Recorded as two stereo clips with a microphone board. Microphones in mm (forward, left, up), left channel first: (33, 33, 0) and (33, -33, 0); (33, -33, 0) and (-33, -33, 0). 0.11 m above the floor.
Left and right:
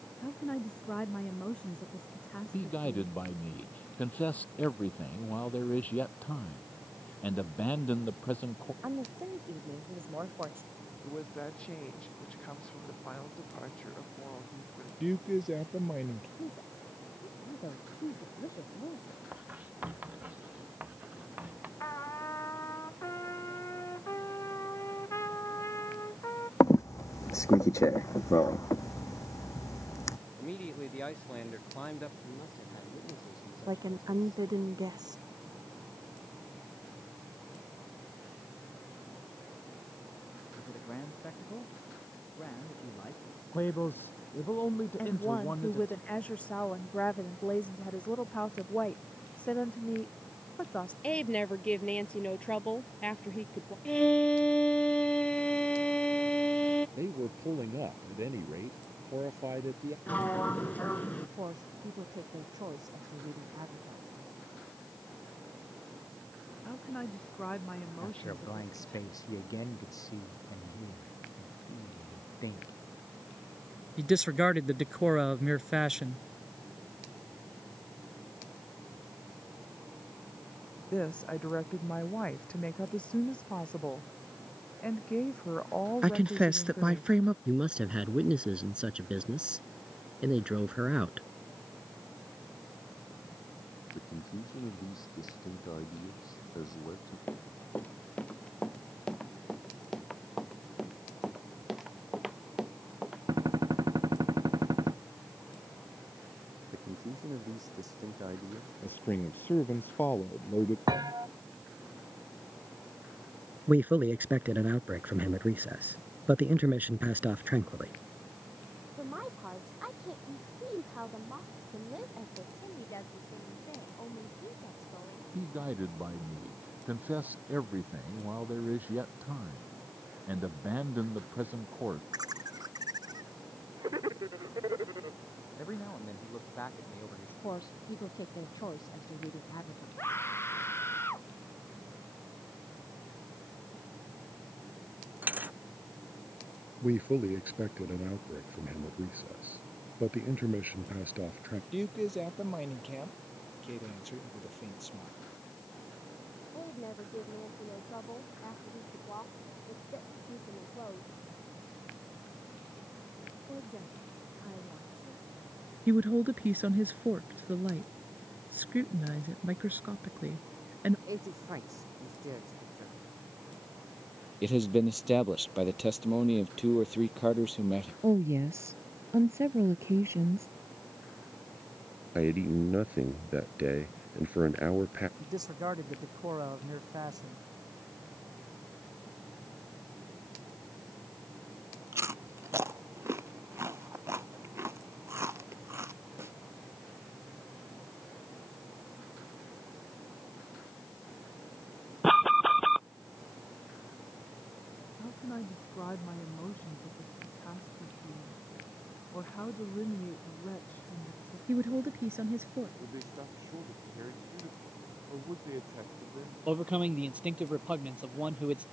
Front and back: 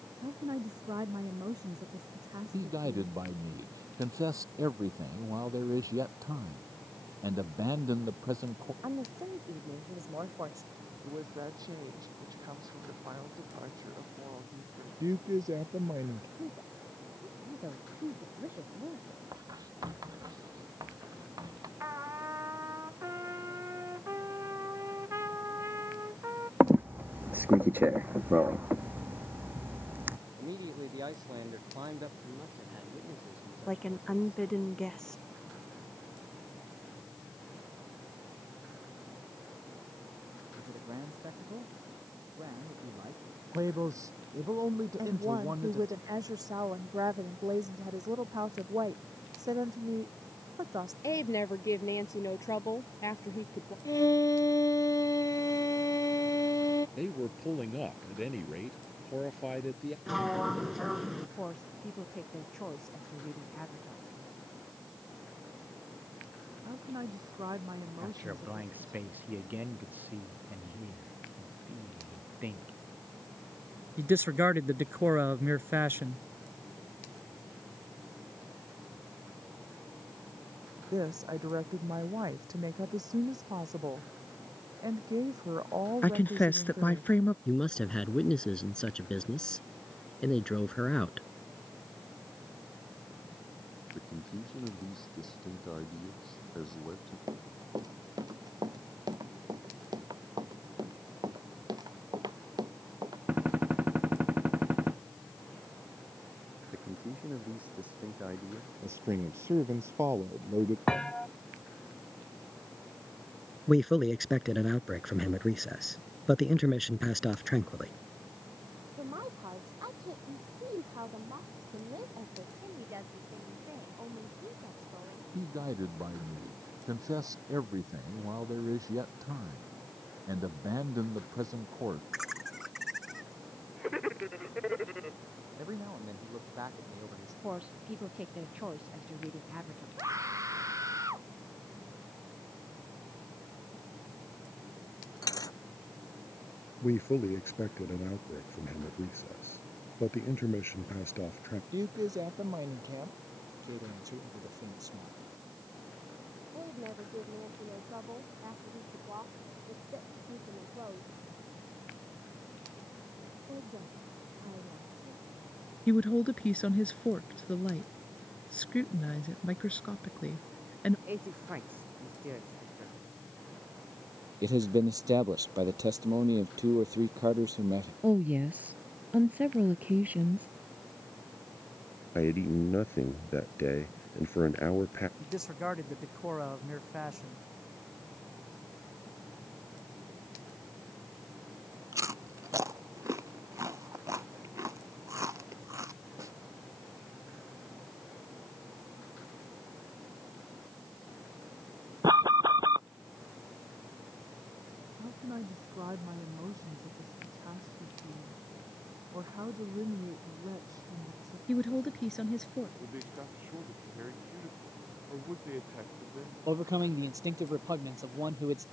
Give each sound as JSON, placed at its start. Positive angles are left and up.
{"t": 0.2, "sound": "a woman speaking", "azimuth_deg": 165}
{"t": 2.5, "sound": "a man speaking", "azimuth_deg": 155}
{"t": 8.8, "sound": "a woman speaking", "azimuth_deg": -145}
{"t": 11.0, "sound": "a woman speaking", "azimuth_deg": 165}
{"t": 15.0, "sound": "a man speaking", "azimuth_deg": -175}
{"t": 16.4, "sound": "a woman speaking", "azimuth_deg": 120}
{"t": 19.3, "sound": "writing", "azimuth_deg": -155}
{"t": 21.8, "sound": "a trumpet", "azimuth_deg": 135}
{"t": 26.6, "sound": "a squeak", "azimuth_deg": 120}
{"t": 30.4, "sound": "a man speaking", "azimuth_deg": 160}
{"t": 32.2, "sound": "a man speaking", "azimuth_deg": 110}
{"t": 33.7, "sound": "a woman speaking", "azimuth_deg": -80}
{"t": 40.6, "sound": "a man speaking", "azimuth_deg": 155}
{"t": 43.5, "sound": "a man speaking", "azimuth_deg": 145}
{"t": 45.0, "sound": "a woman speaking", "azimuth_deg": 160}
{"t": 51.0, "sound": "a woman speaking", "azimuth_deg": 20}
{"t": 53.9, "sound": "a violin", "azimuth_deg": 15}
{"t": 57.0, "sound": "a man speaking", "azimuth_deg": -85}
{"t": 60.1, "sound": "a sliding door", "azimuth_deg": 100}
{"t": 61.4, "sound": "a woman speaking", "azimuth_deg": -80}
{"t": 66.7, "sound": "a woman speaking", "azimuth_deg": 165}
{"t": 68.0, "sound": "a man speaking", "azimuth_deg": 115}
{"t": 74.0, "sound": "a man speaking", "azimuth_deg": -165}
{"t": 80.9, "sound": "a woman speaking", "azimuth_deg": 160}
{"t": 86.0, "sound": "a woman speaking", "azimuth_deg": -30}
{"t": 87.5, "sound": "a man speaking", "azimuth_deg": -50}
{"t": 94.0, "sound": "a man speaking", "azimuth_deg": 80}
{"t": 97.3, "sound": "running footsteps", "azimuth_deg": 150}
{"t": 103.3, "sound": "a gunshot", "azimuth_deg": -115}
{"t": 106.7, "sound": "a man speaking", "azimuth_deg": -110}
{"t": 108.8, "sound": "a man speaking", "azimuth_deg": 140}
{"t": 110.9, "sound": "a thud", "azimuth_deg": -80}
{"t": 113.7, "sound": "a man speaking", "azimuth_deg": -95}
{"t": 119.0, "sound": "a woman speaking", "azimuth_deg": -170}
{"t": 122.5, "sound": "a woman speaking", "azimuth_deg": 130}
{"t": 125.3, "sound": "a man speaking", "azimuth_deg": -155}
{"t": 132.1, "sound": "laughter", "azimuth_deg": -95}
{"t": 135.6, "sound": "a man speaking", "azimuth_deg": 150}
{"t": 137.4, "sound": "a woman speaking", "azimuth_deg": 110}
{"t": 140.0, "sound": "a scream", "azimuth_deg": 140}
{"t": 145.2, "sound": "a dropped coin", "azimuth_deg": -25}
{"t": 146.8, "sound": "a man speaking", "azimuth_deg": -35}
{"t": 151.7, "sound": "a man speaking", "azimuth_deg": 180}
{"t": 156.5, "sound": "a woman speaking", "azimuth_deg": 140}
{"t": 163.5, "sound": "a woman speaking", "azimuth_deg": -170}
{"t": 165.9, "sound": "a woman speaking", "azimuth_deg": -60}
{"t": 171.1, "sound": "a man speaking", "azimuth_deg": -120}
{"t": 174.4, "sound": "a man speaking", "azimuth_deg": 180}
{"t": 178.0, "sound": "a woman speaking", "azimuth_deg": -120}
{"t": 182.2, "sound": "a man speaking", "azimuth_deg": -35}
{"t": 185.2, "sound": "a man speaking", "azimuth_deg": -100}
{"t": 191.9, "sound": "chewing", "azimuth_deg": -140}
{"t": 196.2, "sound": "a snare drum", "azimuth_deg": -140}
{"t": 202.0, "sound": "an alarm", "azimuth_deg": 180}
{"t": 205.0, "sound": "a woman speaking", "azimuth_deg": 150}
{"t": 211.5, "sound": "a woman speaking", "azimuth_deg": -80}
{"t": 212.8, "sound": "a man speaking", "azimuth_deg": -120}
{"t": 216.5, "sound": "a man speaking", "azimuth_deg": -160}